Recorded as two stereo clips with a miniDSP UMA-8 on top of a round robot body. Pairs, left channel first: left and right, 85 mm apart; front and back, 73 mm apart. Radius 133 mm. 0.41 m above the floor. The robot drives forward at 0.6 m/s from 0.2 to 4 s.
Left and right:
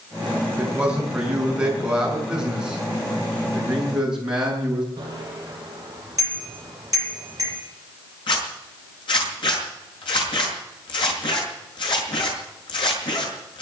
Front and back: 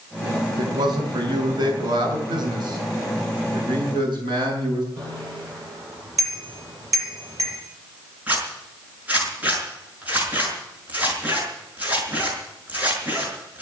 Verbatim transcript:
If it wasn't for you, they'd go out of business. The green goods man, he was...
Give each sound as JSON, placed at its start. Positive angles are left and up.
{"t": 0.5, "sound": "a man speaking", "azimuth_deg": -165, "distance_m": 5.5}
{"t": 5.0, "sound": "a bicycle bell", "azimuth_deg": -140, "distance_m": 10.0}
{"t": 8.3, "sound": "a zipper", "azimuth_deg": 110, "distance_m": 6.0}